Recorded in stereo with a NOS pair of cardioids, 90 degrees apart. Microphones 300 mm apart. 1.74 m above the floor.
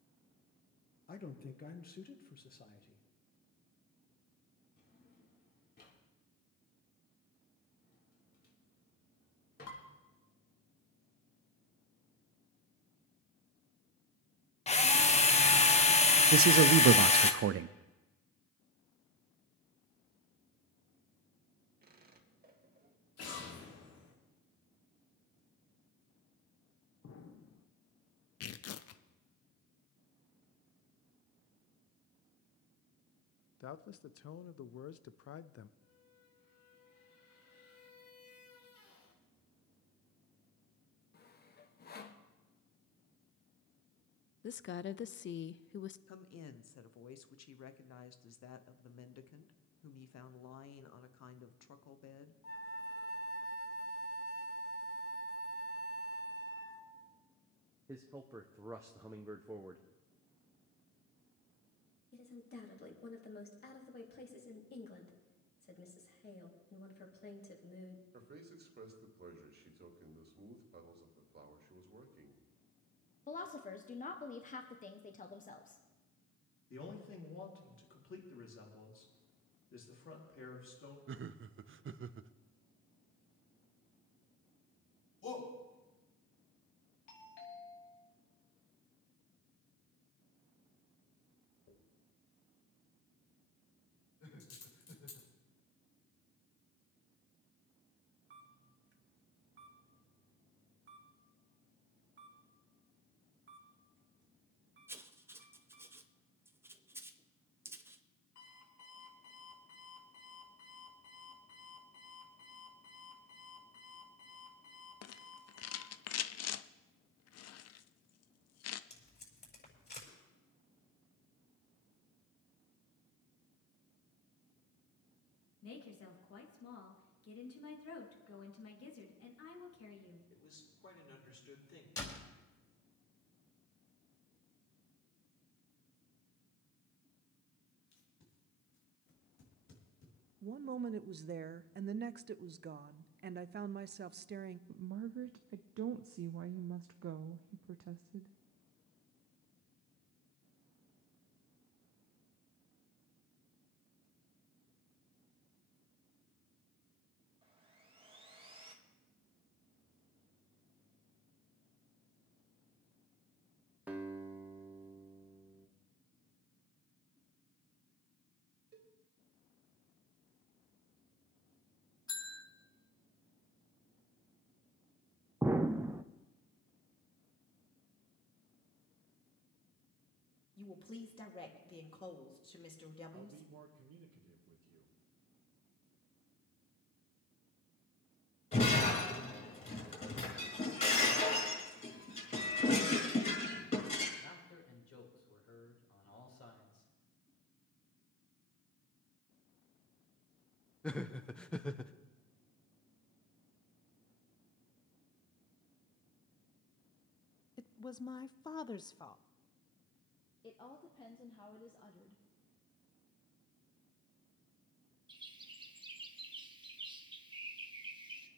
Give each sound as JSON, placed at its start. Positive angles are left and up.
{"t": 1.1, "sound": "a man speaking", "azimuth_deg": 30, "distance_m": 1.9}
{"t": 4.8, "sound": "a drawer", "azimuth_deg": 35, "distance_m": 3.5}
{"t": 9.7, "sound": "dishes clattering", "azimuth_deg": 60, "distance_m": 4.0}
{"t": 14.7, "sound": "a drill", "azimuth_deg": 20, "distance_m": 1.3}
{"t": 16.3, "sound": "a man speaking", "azimuth_deg": -50, "distance_m": 0.5}
{"t": 21.8, "sound": "a squeak", "azimuth_deg": -30, "distance_m": 2.0}
{"t": 23.2, "sound": "an explosion", "azimuth_deg": 60, "distance_m": 3.0}
{"t": 27.0, "sound": "an explosion", "azimuth_deg": 55, "distance_m": 1.5}
{"t": 28.4, "sound": "tearing paper", "azimuth_deg": 55, "distance_m": 0.8}
{"t": 33.6, "sound": "a man speaking", "azimuth_deg": 50, "distance_m": 0.7}
{"t": 35.8, "sound": "a squeak", "azimuth_deg": 65, "distance_m": 4.5}
{"t": 41.1, "sound": "sawing", "azimuth_deg": 35, "distance_m": 1.3}
{"t": 44.4, "sound": "a woman speaking", "azimuth_deg": 40, "distance_m": 0.6}
{"t": 46.1, "sound": "a woman speaking", "azimuth_deg": 60, "distance_m": 1.0}
{"t": 52.4, "sound": "a flute", "azimuth_deg": 45, "distance_m": 1.2}
{"t": 57.9, "sound": "a man speaking", "azimuth_deg": -10, "distance_m": 1.1}
{"t": 62.1, "sound": "a woman speaking", "azimuth_deg": 30, "distance_m": 3.5}
{"t": 68.1, "sound": "a man speaking", "azimuth_deg": -35, "distance_m": 2.5}
{"t": 73.3, "sound": "a woman speaking", "azimuth_deg": 25, "distance_m": 1.3}
{"t": 76.7, "sound": "a man speaking", "azimuth_deg": 45, "distance_m": 3.5}
{"t": 81.1, "sound": "laughter", "azimuth_deg": -45, "distance_m": 0.7}
{"t": 85.2, "sound": "a shout", "azimuth_deg": 45, "distance_m": 6.5}
{"t": 87.1, "sound": "a doorbell", "azimuth_deg": 65, "distance_m": 4.0}
{"t": 91.7, "sound": "a dropped coin", "azimuth_deg": 60, "distance_m": 3.5}
{"t": 94.2, "sound": "laughter", "azimuth_deg": 70, "distance_m": 5.5}
{"t": 98.3, "sound": "a camera shutter", "azimuth_deg": -40, "distance_m": 2.0}
{"t": 104.9, "sound": "writing", "azimuth_deg": -10, "distance_m": 0.8}
{"t": 108.3, "sound": "an alarm clock", "azimuth_deg": 70, "distance_m": 7.0}
{"t": 115.0, "sound": "a rattle", "azimuth_deg": 55, "distance_m": 0.6}
{"t": 118.9, "sound": "tape being pulled", "azimuth_deg": 35, "distance_m": 7.0}
{"t": 125.6, "sound": "a woman speaking", "azimuth_deg": 50, "distance_m": 3.5}
{"t": 130.3, "sound": "a man speaking", "azimuth_deg": 45, "distance_m": 6.5}
{"t": 132.0, "sound": "a door slam", "azimuth_deg": 10, "distance_m": 4.0}
{"t": 137.9, "sound": "tape being pulled", "azimuth_deg": 65, "distance_m": 4.0}
{"t": 140.4, "sound": "a woman speaking", "azimuth_deg": -35, "distance_m": 0.6}
{"t": 144.7, "sound": "a woman speaking", "azimuth_deg": -50, "distance_m": 0.6}
{"t": 157.4, "sound": "sawing", "azimuth_deg": -20, "distance_m": 2.0}
{"t": 163.9, "sound": "a guitar", "azimuth_deg": -5, "distance_m": 1.8}
{"t": 168.7, "sound": "a cowbell", "azimuth_deg": -35, "distance_m": 2.5}
{"t": 172.1, "sound": "a bell", "azimuth_deg": 15, "distance_m": 3.5}
{"t": 175.4, "sound": "an explosion", "azimuth_deg": -10, "distance_m": 0.7}
{"t": 180.6, "sound": "a woman speaking", "azimuth_deg": 15, "distance_m": 3.0}
{"t": 183.1, "sound": "a man speaking", "azimuth_deg": -70, "distance_m": 2.0}
{"t": 188.5, "sound": "breaking glass", "azimuth_deg": 25, "distance_m": 6.0}
{"t": 194.2, "sound": "a man speaking", "azimuth_deg": 55, "distance_m": 5.5}
{"t": 200.8, "sound": "laughter", "azimuth_deg": 5, "distance_m": 1.1}
{"t": 207.6, "sound": "a woman speaking", "azimuth_deg": 15, "distance_m": 0.5}
{"t": 210.4, "sound": "a woman speaking", "azimuth_deg": 15, "distance_m": 1.4}
{"t": 215.1, "sound": "a bird", "azimuth_deg": -15, "distance_m": 1.3}